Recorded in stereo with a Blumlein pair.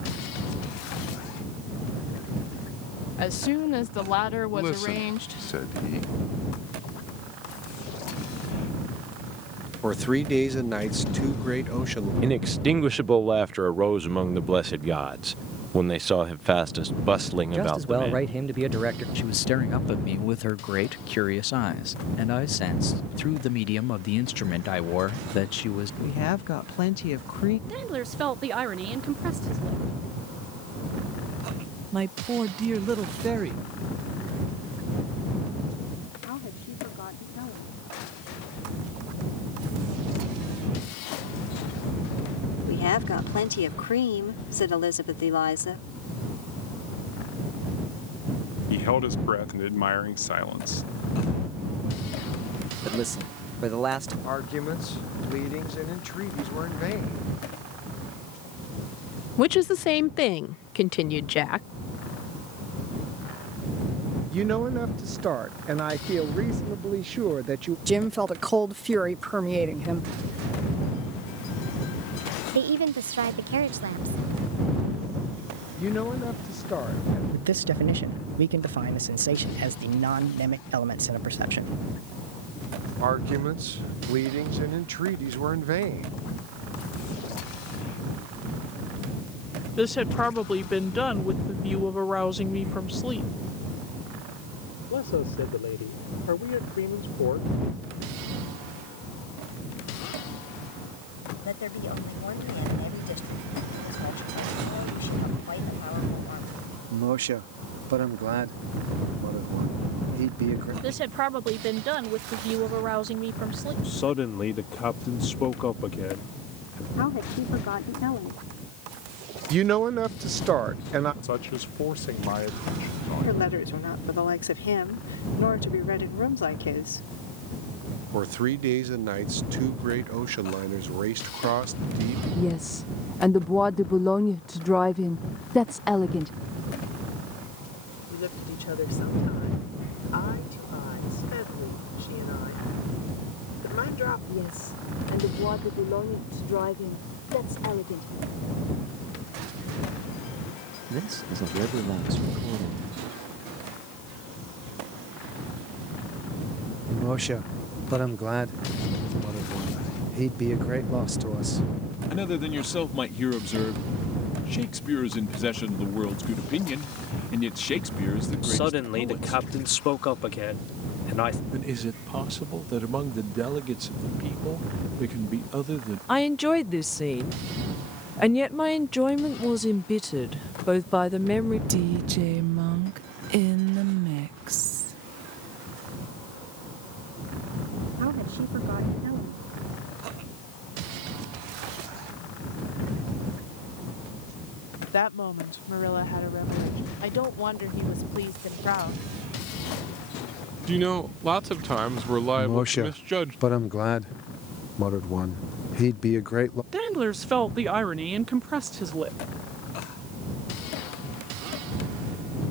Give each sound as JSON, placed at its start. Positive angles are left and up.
{"t": 3.2, "sound": "a woman speaking", "azimuth_deg": 45}
{"t": 4.5, "sound": "a man speaking", "azimuth_deg": 40}
{"t": 9.8, "sound": "a man speaking", "azimuth_deg": 0}
{"t": 12.2, "sound": "a man speaking", "azimuth_deg": -15}
{"t": 17.5, "sound": "a man speaking", "azimuth_deg": -15}
{"t": 19.1, "sound": "a man speaking", "azimuth_deg": 40}
{"t": 26.0, "sound": "a woman speaking", "azimuth_deg": 50}
{"t": 27.7, "sound": "a woman speaking", "azimuth_deg": -30}
{"t": 31.9, "sound": "a man speaking", "azimuth_deg": -20}
{"t": 36.2, "sound": "a woman speaking", "azimuth_deg": 55}
{"t": 42.7, "sound": "a woman speaking", "azimuth_deg": 65}
{"t": 48.7, "sound": "a man speaking", "azimuth_deg": 60}
{"t": 52.9, "sound": "a man speaking", "azimuth_deg": -20}
{"t": 54.2, "sound": "a man speaking", "azimuth_deg": 40}
{"t": 59.4, "sound": "a woman speaking", "azimuth_deg": 40}
{"t": 64.3, "sound": "a woman speaking", "azimuth_deg": -25}
{"t": 67.9, "sound": "a woman speaking", "azimuth_deg": -10}
{"t": 72.5, "sound": "a woman speaking", "azimuth_deg": -70}
{"t": 75.8, "sound": "a woman speaking", "azimuth_deg": 15}
{"t": 77.3, "sound": "a man speaking", "azimuth_deg": -65}
{"t": 83.0, "sound": "a man speaking", "azimuth_deg": -55}
{"t": 89.8, "sound": "a woman speaking", "azimuth_deg": 10}
{"t": 94.9, "sound": "a man speaking", "azimuth_deg": 65}
{"t": 101.5, "sound": "a woman speaking", "azimuth_deg": 65}
{"t": 106.9, "sound": "a man speaking", "azimuth_deg": -60}
{"t": 110.8, "sound": "a woman speaking", "azimuth_deg": -45}
{"t": 113.8, "sound": "a man speaking", "azimuth_deg": 25}
{"t": 117.0, "sound": "a woman speaking", "azimuth_deg": 60}
{"t": 119.5, "sound": "a woman speaking", "azimuth_deg": -30}
{"t": 121.2, "sound": "a man speaking", "azimuth_deg": 55}
{"t": 123.2, "sound": "a woman speaking", "azimuth_deg": 70}
{"t": 128.1, "sound": "a man speaking", "azimuth_deg": -55}
{"t": 132.3, "sound": "a woman speaking", "azimuth_deg": 5}
{"t": 138.1, "sound": "a woman speaking", "azimuth_deg": 65}
{"t": 144.3, "sound": "a woman speaking", "azimuth_deg": 60}
{"t": 150.9, "sound": "a man speaking", "azimuth_deg": -40}
{"t": 156.9, "sound": "a man speaking", "azimuth_deg": -10}
{"t": 162.1, "sound": "a man speaking", "azimuth_deg": 20}
{"t": 168.4, "sound": "a man speaking", "azimuth_deg": 40}
{"t": 171.5, "sound": "a man speaking", "azimuth_deg": -25}
{"t": 176.1, "sound": "a woman speaking", "azimuth_deg": 5}
{"t": 181.7, "sound": "a woman speaking", "azimuth_deg": -45}
{"t": 188.0, "sound": "a woman speaking", "azimuth_deg": -65}
{"t": 194.8, "sound": "a woman speaking", "azimuth_deg": 70}
{"t": 197.0, "sound": "a woman speaking", "azimuth_deg": 65}
{"t": 200.7, "sound": "a man speaking", "azimuth_deg": -15}
{"t": 202.4, "sound": "a man speaking", "azimuth_deg": 25}
{"t": 206.7, "sound": "a woman speaking", "azimuth_deg": -20}